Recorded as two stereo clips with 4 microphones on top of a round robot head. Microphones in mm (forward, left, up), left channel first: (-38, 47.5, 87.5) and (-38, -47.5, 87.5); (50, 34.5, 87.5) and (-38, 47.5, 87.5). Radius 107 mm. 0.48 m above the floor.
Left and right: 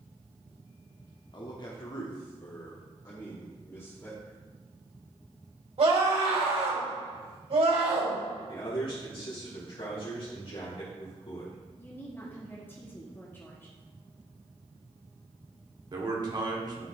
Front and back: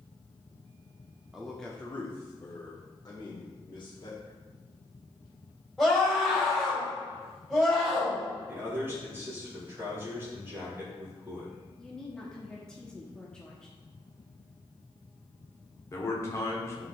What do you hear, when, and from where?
1.3 s a man speaking: 90° left, 0.9 m; by 4.3 s 25° left, 2 m
5.8 s a scream: 95° right, 3 m
8.5 s a man speaking: 110° left, 2.5 m
11.8 s a woman speaking: 60° left, 1.3 m
15.9 s a man speaking: 60° right, 1.5 m